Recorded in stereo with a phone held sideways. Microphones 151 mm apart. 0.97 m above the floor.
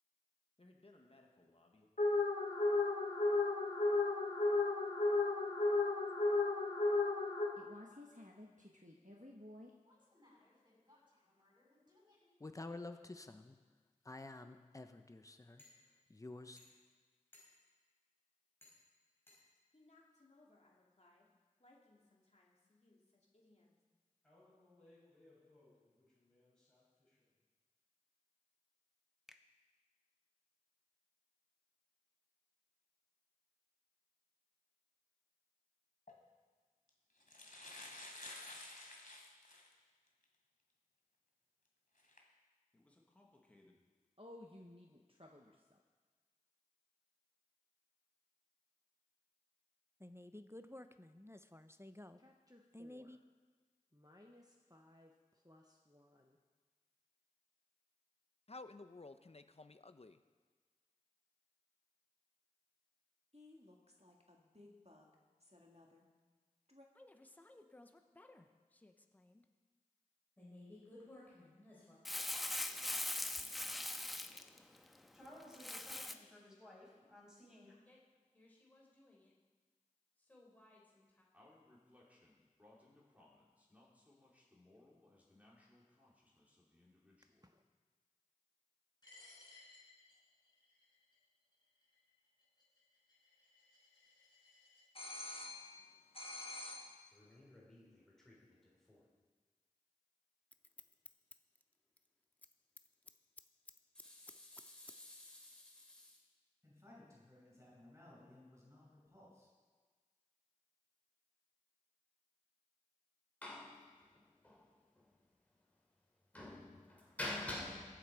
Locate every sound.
0.6 s a man speaking: 45° left (ahead or behind), 1.3 m
2.0 s an alarm: 70° left (ahead or behind), 4 m
7.6 s a woman speaking: 65° right (ahead or behind), 1.2 m
9.8 s a woman speaking: 35° right (ahead or behind), 7 m
12.4 s a man speaking: 25° left (ahead or behind), 0.7 m
15.6 s hammering: 15° left (ahead or behind), 5 m
19.7 s a woman speaking: 50° left (ahead or behind), 2.5 m
24.2 s a man speaking: 5° left (ahead or behind), 7 m
29.3 s a finger snap: 5° right (ahead or behind), 0.7 m
36.1 s crumpling: 75° left (ahead or behind), 2.0 m
42.7 s a man speaking: 10° left (ahead or behind), 1.5 m
44.2 s a woman speaking: 40° right (ahead or behind), 0.9 m
50.0 s a woman speaking: 20° right (ahead or behind), 0.5 m
52.2 s a woman speaking: 25° right (ahead or behind), 0.9 m
58.5 s a man speaking: 45° left (ahead or behind), 0.6 m
63.3 s a woman speaking: 50° right (ahead or behind), 2.0 m
67.0 s a woman speaking: 10° left (ahead or behind), 0.9 m
70.4 s a woman speaking: 15° left (ahead or behind), 3.5 m
72.0 s crumpling: centre (ahead or behind), 0.6 m
75.1 s a woman speaking: 5° right (ahead or behind), 5.5 m
77.8 s a woman speaking: 10° left (ahead or behind), 3 m
81.3 s a man speaking: 10° right (ahead or behind), 3 m
87.2 s a splash: 25° right (ahead or behind), 0.7 m
89.0 s a dropped coin: 30° left (ahead or behind), 6 m
95.0 s a doorbell: 40° left (ahead or behind), 1.4 m
97.1 s a man speaking: 5° left (ahead or behind), 4 m
100.5 s scissors: 10° left (ahead or behind), 0.6 m
104.0 s a rattle: 5° left (ahead or behind), 2.5 m
106.6 s a man speaking: 20° right (ahead or behind), 6 m
113.4 s a door slam: 10° left (ahead or behind), 2.5 m